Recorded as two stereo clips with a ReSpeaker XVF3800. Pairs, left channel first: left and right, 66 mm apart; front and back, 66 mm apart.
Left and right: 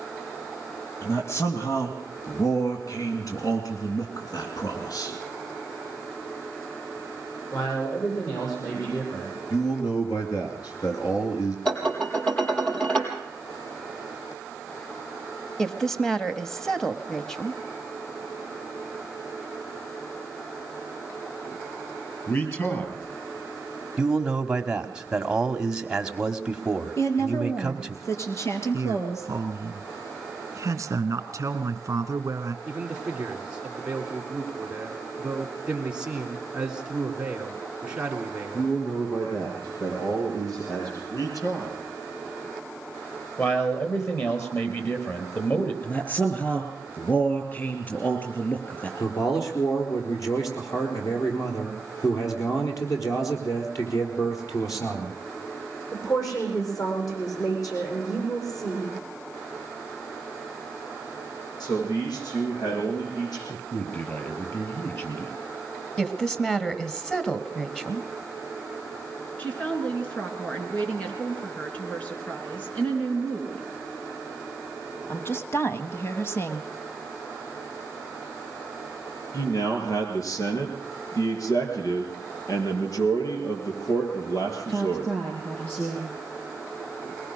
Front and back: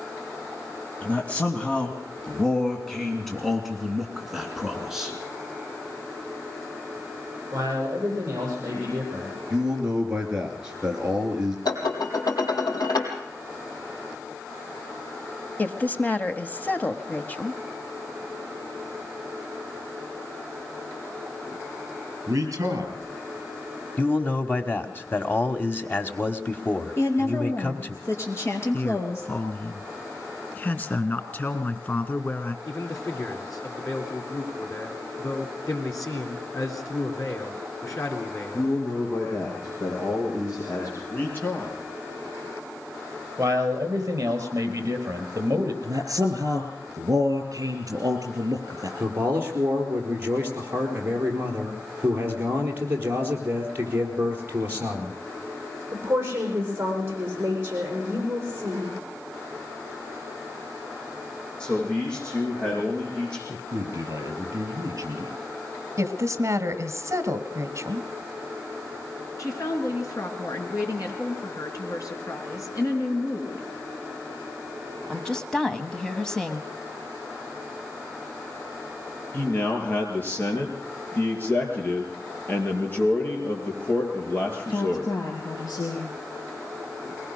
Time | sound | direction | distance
1.0 | a man speaking | 60° left | 2 m
7.5 | a man speaking | 125° left | 7.5 m
9.5 | a man speaking | 100° left | 3.5 m
11.7 | dishes clattering | 15° left | 4.5 m
15.6 | a woman speaking | 15° left | 1.0 m
22.3 | a man speaking | 140° left | 5.5 m
24.0 | a man speaking | 25° right | 1.4 m
27.0 | a woman speaking | 45° left | 4 m
28.7 | a man speaking | 50° right | 2.5 m
32.6 | a man speaking | 15° right | 3 m
38.5 | a man speaking | 45° left | 7 m
41.1 | a man speaking | 60° left | 7 m
43.4 | a man speaking | 135° left | 4 m
45.8 | a man speaking | 150° left | 4.5 m
49.0 | a man speaking | 120° left | 4.5 m
55.9 | a woman speaking | 125° left | 8.5 m
61.6 | a man speaking | 75° left | 10 m
63.5 | a man speaking | 140° left | 4.5 m
66.0 | a woman speaking | 165° left | 1.4 m
69.4 | a woman speaking | 25° left | 3.5 m
75.1 | a woman speaking | 75° left | 1.3 m
79.3 | a man speaking | 60° left | 5 m
84.7 | a woman speaking | 25° left | 4 m